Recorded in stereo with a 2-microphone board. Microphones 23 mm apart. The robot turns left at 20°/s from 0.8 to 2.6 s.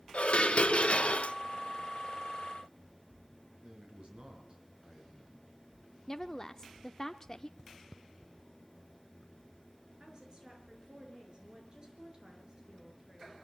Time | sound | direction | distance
0.1 | dishes clattering | 65° left (ahead or behind) | 0.9 m
3.6 | a man speaking | 50° right (ahead or behind) | 6 m
6.1 | a woman speaking | 25° left (ahead or behind) | 0.8 m
7.6 | footsteps | 20° right (ahead or behind) | 0.8 m
10.0 | a woman speaking | 35° right (ahead or behind) | 7 m